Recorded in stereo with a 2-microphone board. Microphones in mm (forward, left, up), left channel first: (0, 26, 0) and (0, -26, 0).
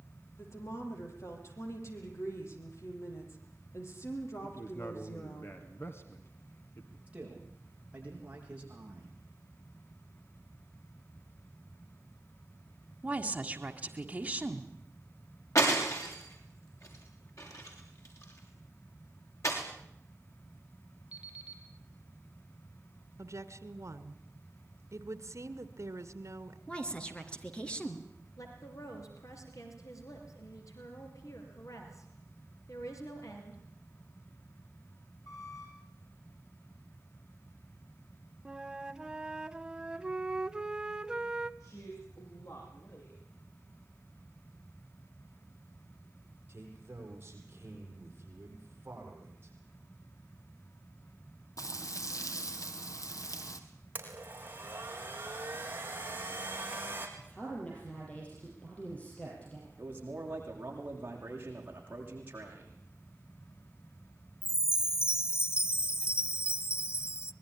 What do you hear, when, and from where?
0.4 s a woman speaking: 60° left (ahead or behind), 6.5 m
4.4 s a man speaking: 45° left (ahead or behind), 1.7 m
7.1 s a man speaking: 25° right (ahead or behind), 8.5 m
13.0 s a woman speaking: 25° right (ahead or behind), 1.6 m
15.6 s breaking glass: 60° left (ahead or behind), 6.5 m
21.1 s an alarm clock: 25° right (ahead or behind), 4.5 m
23.2 s a woman speaking: 60° right (ahead or behind), 1.9 m
26.7 s a woman speaking: 20° left (ahead or behind), 3 m
28.4 s a woman speaking: 70° left (ahead or behind), 4.5 m
35.3 s a squeak: 80° left, 9.5 m
38.5 s a flute: 15° right (ahead or behind), 0.8 m
41.6 s a woman speaking: 70° left (ahead or behind), 9 m
46.5 s a man speaking: 40° right (ahead or behind), 8.5 m
51.6 s frying: 80° left, 2.5 m
54.0 s a blender: 30° right (ahead or behind), 5 m
57.2 s a woman speaking: 25° left (ahead or behind), 6.5 m
59.8 s a man speaking: 35° right (ahead or behind), 9 m
64.4 s a chime: 50° left (ahead or behind), 0.6 m